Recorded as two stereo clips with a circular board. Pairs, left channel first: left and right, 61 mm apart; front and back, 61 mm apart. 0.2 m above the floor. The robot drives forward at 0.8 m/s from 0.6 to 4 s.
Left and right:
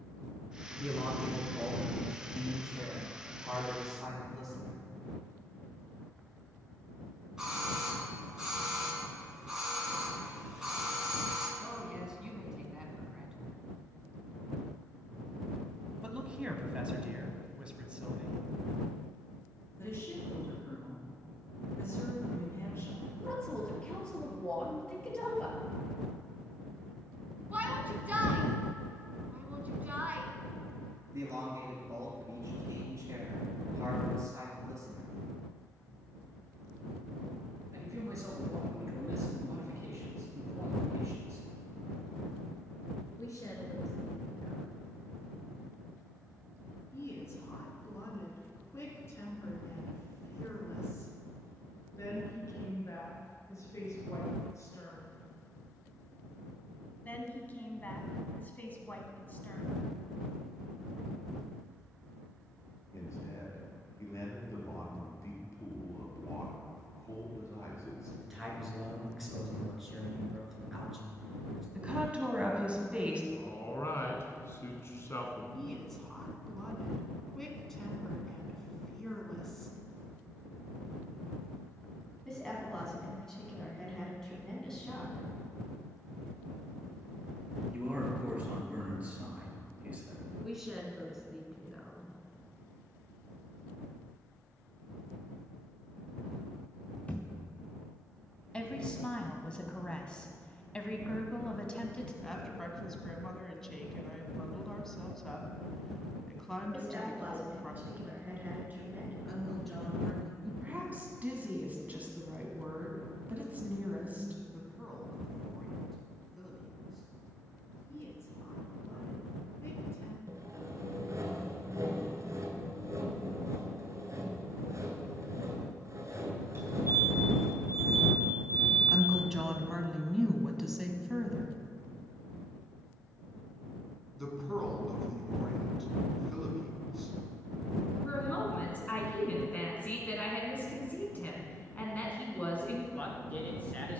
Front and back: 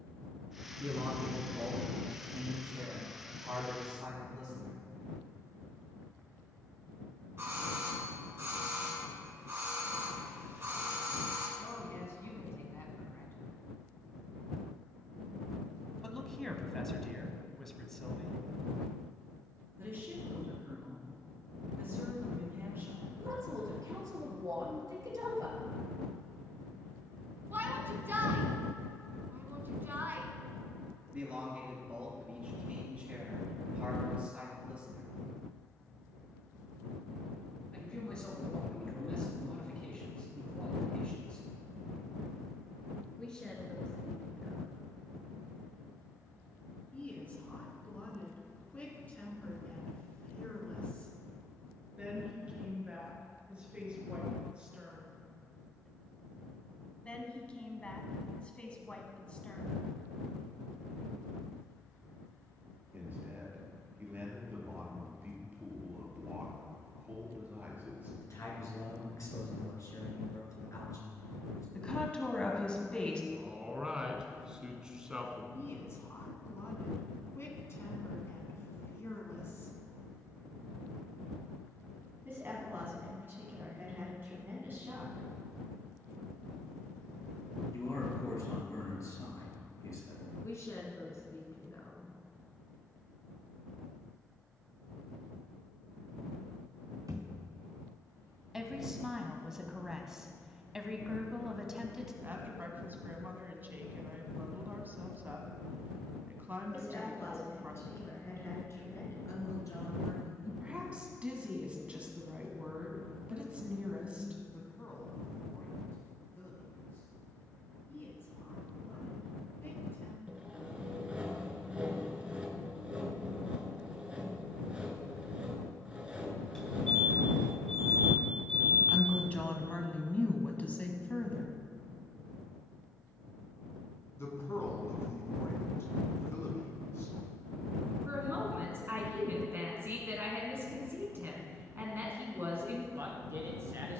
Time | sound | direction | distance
0.8 | a man speaking | straight behind | 1.6 m
7.4 | a doorbell | 165° right | 2.5 m
11.6 | a man speaking | 15° right | 1.7 m
16.0 | a man speaking | 75° right | 1.0 m
19.8 | a woman speaking | 130° left | 3.5 m
23.2 | a woman speaking | 165° left | 3 m
27.5 | a shout | 140° right | 1.5 m
31.1 | a man speaking | 120° right | 2.5 m
37.7 | a man speaking | 65° right | 2.5 m
43.2 | a woman speaking | 75° left | 3 m
46.9 | a woman speaking | 65° left | 3 m
52.0 | a woman speaking | 110° left | 2.5 m
57.0 | a woman speaking | 55° left | 1.2 m
62.9 | a man speaking | 120° left | 3 m
68.2 | a man speaking | straight ahead | 3.5 m
71.8 | a woman speaking | 50° right | 1.2 m
73.3 | a man speaking | 110° left | 1.4 m
75.5 | a woman speaking | 10° left | 1.9 m
82.2 | a woman speaking | 165° left | 1.9 m
87.7 | a man speaking | 25° right | 3 m
90.4 | a woman speaking | 5° right | 2.5 m
97.1 | a thud | 160° left | 1.5 m
98.5 | a woman speaking | 120° left | 1.0 m
102.2 | a woman speaking | 170° left | 1.2 m
106.7 | a woman speaking | 30° right | 2.5 m
109.2 | a woman speaking | straight ahead | 3 m
110.6 | a woman speaking | 130° right | 1.9 m
114.5 | a man speaking | 5° right | 1.1 m
117.9 | a woman speaking | 50° left | 3 m
120.3 | sawing | 110° right | 1.5 m
126.5 | a fire alarm | 75° right | 3.5 m
128.9 | a woman speaking | 15° right | 1.0 m
134.2 | a man speaking | straight ahead | 2 m
138.1 | a woman speaking | 145° left | 2.5 m
142.9 | a man speaking | 150° left | 2 m